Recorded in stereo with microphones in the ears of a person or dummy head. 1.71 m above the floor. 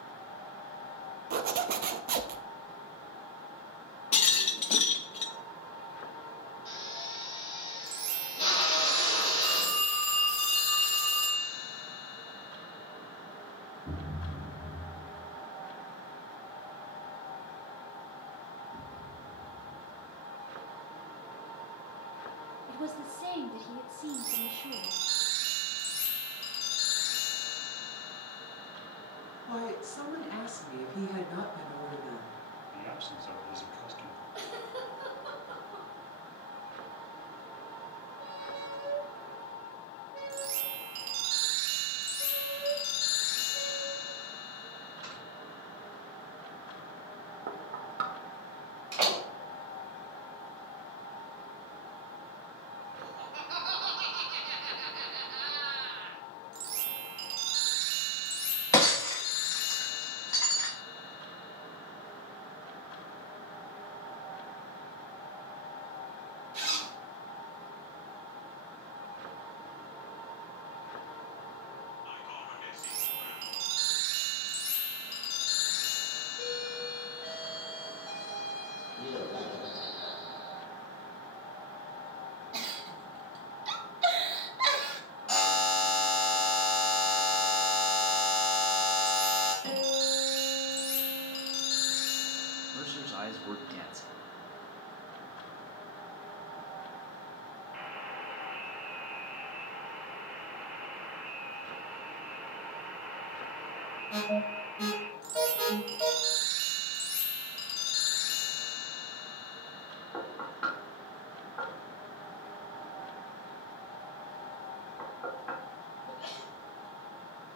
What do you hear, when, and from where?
1.3 s a zipper: 55° right (ahead or behind), 0.6 m
4.1 s a rattle: 40° left (ahead or behind), 0.7 m
6.7 s a drill: 35° left (ahead or behind), 3 m
9.4 s a phone ringing: 15° left (ahead or behind), 4.5 m
13.8 s a thud: 20° right (ahead or behind), 2 m
18.7 s a thud: 20° left (ahead or behind), 2.0 m
22.7 s a woman speaking: 50° right (ahead or behind), 0.9 m
29.5 s a woman speaking: 90° left, 4.5 m
32.7 s a man speaking: 45° right (ahead or behind), 1.8 m
34.3 s a giggle: 35° right (ahead or behind), 2 m
38.2 s a squeak: 45° right (ahead or behind), 0.8 m
45.0 s snoring: 15° right (ahead or behind), 3.5 m
47.5 s knocking: 45° right (ahead or behind), 0.8 m
48.9 s a door slam: 40° right (ahead or behind), 3 m
53.0 s laughter: 50° right (ahead or behind), 0.8 m
58.7 s breaking glass: 15° left (ahead or behind), 1.7 m
66.5 s a zipper: 45° right (ahead or behind), 3.5 m
72.0 s whispering: 35° left (ahead or behind), 1.0 m
76.4 s a doorbell: 5° right (ahead or behind), 3.5 m
82.5 s a giggle: 35° right (ahead or behind), 1.8 m
85.3 s a buzzer: 5° left (ahead or behind), 1.7 m
89.6 s a guitar: 55° left (ahead or behind), 2.5 m
92.7 s a man speaking: 15° right (ahead or behind), 0.8 m
97.7 s a buzzer: 5° right (ahead or behind), 1.3 m
104.1 s an alarm: 5° left (ahead or behind), 3 m
110.1 s knocking: 5° left (ahead or behind), 2.5 m
116.1 s a sneeze: 80° left, 1.5 m